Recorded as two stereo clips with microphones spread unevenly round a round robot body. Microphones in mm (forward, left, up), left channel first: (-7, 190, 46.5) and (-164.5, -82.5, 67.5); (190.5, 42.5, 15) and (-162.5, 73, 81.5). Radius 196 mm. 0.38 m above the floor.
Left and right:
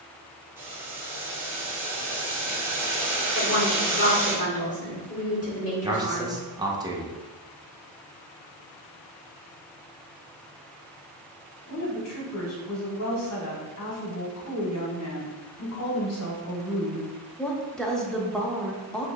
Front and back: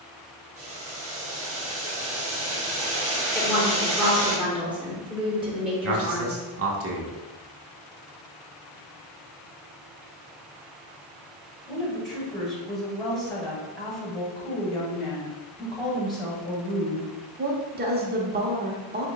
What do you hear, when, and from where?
0.6 s boiling: 155° left, 1.4 m
3.4 s a woman speaking: 70° left, 1.2 m
5.8 s a man speaking: 170° left, 0.8 m
11.7 s a woman speaking: 60° left, 1.3 m
17.4 s a woman speaking: 135° left, 0.8 m